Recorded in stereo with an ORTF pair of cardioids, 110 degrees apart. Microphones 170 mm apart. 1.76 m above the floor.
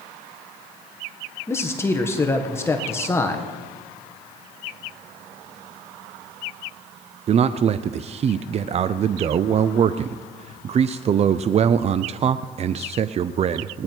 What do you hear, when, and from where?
1.5 s a man speaking: 15° left, 1.4 m
7.3 s a man speaking: 40° right, 0.5 m